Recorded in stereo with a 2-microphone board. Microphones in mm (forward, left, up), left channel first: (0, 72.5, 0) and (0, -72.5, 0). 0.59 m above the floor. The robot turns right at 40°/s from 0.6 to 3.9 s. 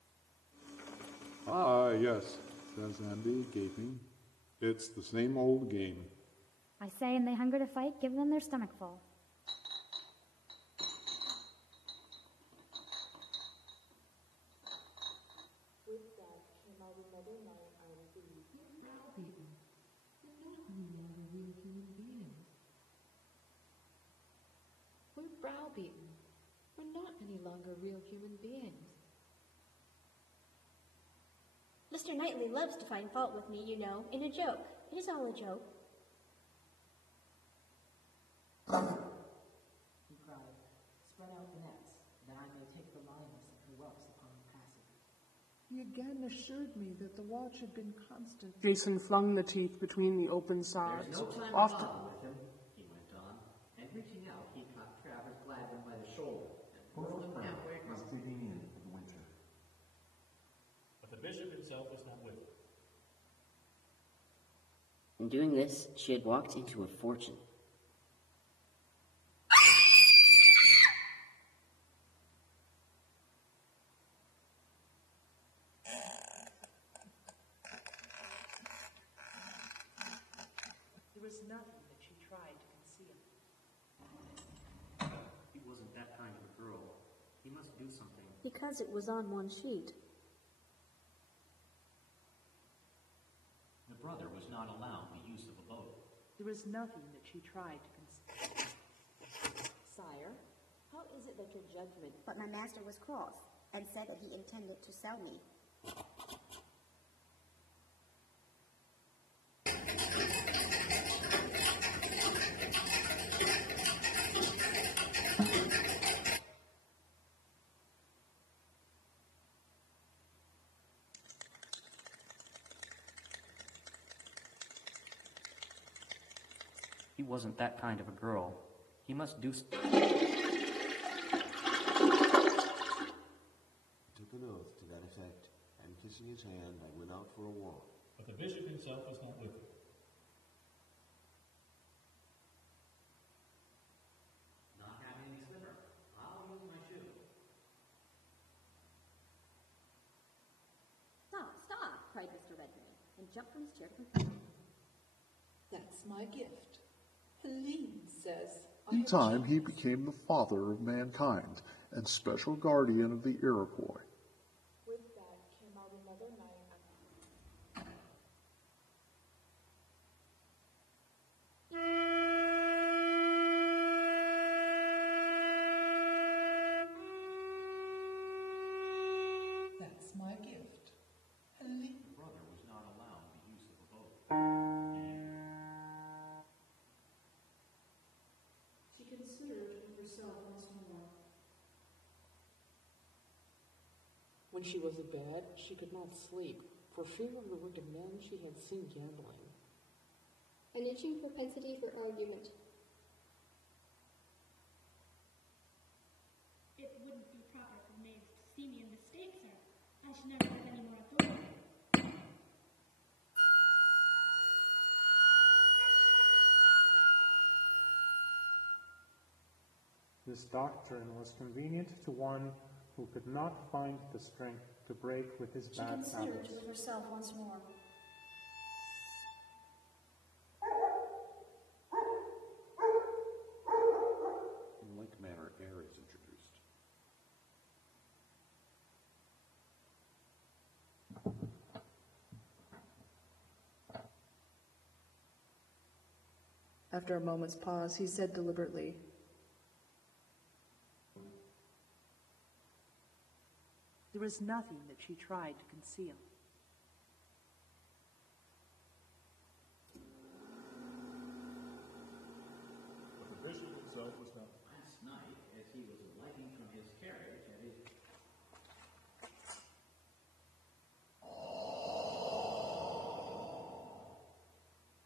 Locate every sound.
1.5 s a man speaking: 25° right, 0.8 m; by 6.1 s 70° left, 0.8 m
6.8 s a woman speaking: 15° right (ahead or behind), 0.7 m
9.5 s a clink: 40° right (ahead or behind), 0.8 m
15.9 s a woman speaking: 35° right (ahead or behind), 2.5 m
18.5 s a woman speaking: 60° right (ahead or behind), 6 m
25.2 s a woman speaking: 45° left (ahead or behind), 1.8 m
31.9 s a woman speaking: 40° left (ahead or behind), 1.8 m
38.7 s writing: 30° left (ahead or behind), 3 m
40.1 s a man speaking: 20° left (ahead or behind), 6 m
45.7 s a woman speaking: 15° left (ahead or behind), 1.5 m
48.6 s a woman speaking: 20° left (ahead or behind), 0.6 m
50.9 s a man speaking: 45° left (ahead or behind), 8.5 m
56.9 s a man speaking: 25° left (ahead or behind), 3.5 m
61.0 s a man speaking: 75° left (ahead or behind), 3.5 m
65.2 s a man speaking: 50° left (ahead or behind), 1.1 m
69.5 s a scream: 35° left (ahead or behind), 2 m
75.8 s a squeak: 15° left (ahead or behind), 1.0 m
81.2 s a woman speaking: 60° left (ahead or behind), 3 m
84.0 s a sliding door: 5° left (ahead or behind), 3.5 m
85.5 s a man speaking: 80° left, 4.5 m
88.4 s a woman speaking: 30° left (ahead or behind), 1.1 m
93.9 s a man speaking: 45° left (ahead or behind), 4.5 m
96.4 s a woman speaking: 10° left (ahead or behind), 1.2 m
98.3 s scissors: 70° left (ahead or behind), 0.7 m
99.8 s a woman speaking: 35° left (ahead or behind), 1.3 m
102.3 s a woman speaking: 25° left (ahead or behind), 1.2 m
105.8 s a zipper: 40° left (ahead or behind), 1.1 m
109.7 s ticking: 70° left (ahead or behind), 0.5 m
115.4 s a guitar: 10° left (ahead or behind), 2.5 m
121.1 s a finger snap: 25° right (ahead or behind), 2 m
127.2 s a man speaking: 10° right (ahead or behind), 1.0 m
129.7 s a toilet flushing: 5° left (ahead or behind), 1.6 m
134.1 s a man speaking: 30° left (ahead or behind), 1.5 m
138.2 s a man speaking: 55° right (ahead or behind), 3.5 m
144.7 s a man speaking: 85° left, 9.5 m
151.3 s a woman speaking: 30° left (ahead or behind), 1.3 m
154.2 s tape being pulled: 60° right (ahead or behind), 1.1 m
155.7 s a woman speaking: 35° right (ahead or behind), 2 m
158.9 s a man speaking: 25° left (ahead or behind), 0.6 m
164.9 s a woman speaking: 35° right (ahead or behind), 2.5 m
166.9 s a sliding door: 15° right (ahead or behind), 5.5 m
171.7 s a flute: 75° right (ahead or behind), 0.8 m
176.9 s a violin: 15° right (ahead or behind), 1.5 m
179.8 s a woman speaking: 70° left (ahead or behind), 4.5 m
182.0 s a man speaking: 15° left (ahead or behind), 5 m
184.3 s a piano: 55° right (ahead or behind), 0.7 m
188.9 s a woman speaking: 85° left, 8 m
194.5 s a woman speaking: 35° right (ahead or behind), 1.8 m
200.7 s a woman speaking: 40° left (ahead or behind), 2 m
206.8 s a woman speaking: 60° left (ahead or behind), 5 m
210.4 s hammering: 15° left (ahead or behind), 1.3 m
213.4 s a flute: 65° left (ahead or behind), 1.4 m
220.3 s a man speaking: 25° left (ahead or behind), 1.0 m
225.7 s a woman speaking: 35° right (ahead or behind), 4 m
227.7 s a violin: 75° left (ahead or behind), 4 m
230.6 s a dog barking: 15° right (ahead or behind), 9.5 m
234.8 s a man speaking: 10° right (ahead or behind), 1.3 m
241.1 s a crack: 20° right (ahead or behind), 0.6 m
246.9 s a woman speaking: 15° left (ahead or behind), 1.5 m
251.2 s a guitar: 85° left, 8.5 m
254.1 s a woman speaking: 15° right (ahead or behind), 0.6 m
259.9 s a microwave: 20° right (ahead or behind), 1.7 m
263.2 s a man speaking: 25° left (ahead or behind), 2.5 m
264.6 s a man speaking: 40° left (ahead or behind), 9 m
267.9 s footsteps: 15° left (ahead or behind), 3 m; by 269.6 s 20° left (ahead or behind), 2 m
271.2 s breathing: 25° left (ahead or behind), 6 m